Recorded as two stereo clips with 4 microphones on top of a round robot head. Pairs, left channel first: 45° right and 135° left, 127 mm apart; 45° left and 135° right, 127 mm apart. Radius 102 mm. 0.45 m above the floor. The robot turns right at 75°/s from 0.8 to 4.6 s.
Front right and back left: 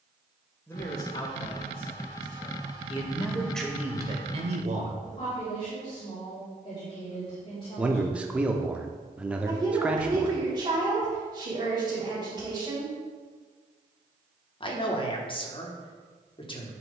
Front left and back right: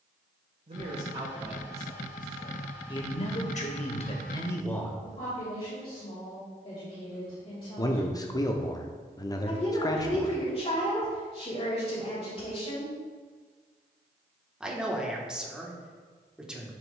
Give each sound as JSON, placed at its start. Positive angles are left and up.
{"t": 0.7, "sound": "a man speaking", "azimuth_deg": -115, "distance_m": 2.5}
{"t": 2.9, "sound": "a man speaking", "azimuth_deg": -10, "distance_m": 1.9}
{"t": 5.0, "sound": "a woman speaking", "azimuth_deg": 0, "distance_m": 3.0}
{"t": 7.8, "sound": "a man speaking", "azimuth_deg": 65, "distance_m": 0.8}
{"t": 9.4, "sound": "a woman speaking", "azimuth_deg": 80, "distance_m": 3.0}
{"t": 14.6, "sound": "a man speaking", "azimuth_deg": -55, "distance_m": 1.8}